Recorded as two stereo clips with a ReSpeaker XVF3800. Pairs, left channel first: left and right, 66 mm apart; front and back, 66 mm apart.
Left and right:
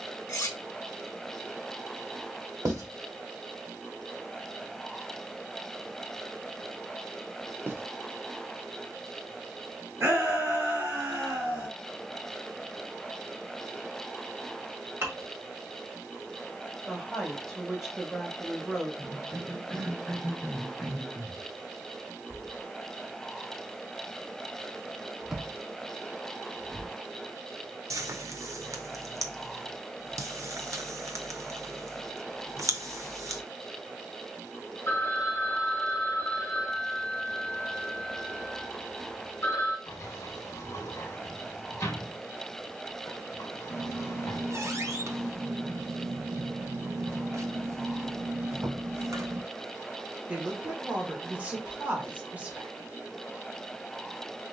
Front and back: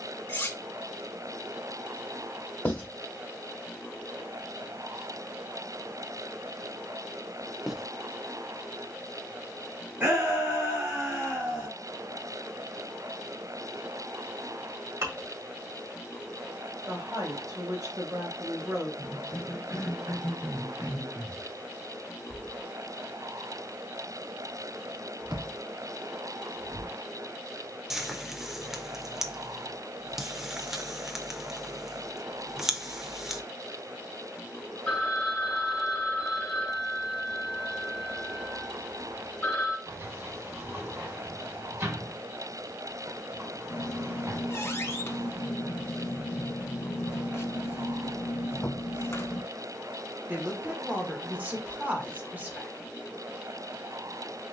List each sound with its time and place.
0.3 s cutlery clinking: 50° left, 1.0 m
2.6 s writing: 65° right, 1.4 m
7.7 s writing: 95° right, 0.6 m
10.0 s a shout: 130° right, 2 m
15.0 s dishes clattering: 140° right, 1.5 m
16.9 s a woman speaking: straight behind, 2 m
19.0 s a cough: straight behind, 2.5 m
22.3 s a thud: 170° right, 1.0 m
27.9 s frying: 100° right, 0.6 m
34.9 s a phone ringing: 55° left, 0.9 m
39.9 s a sliding door: 130° left, 1.0 m
43.7 s a squeak: 50° right, 0.6 m
50.3 s a woman speaking: 140° right, 1.4 m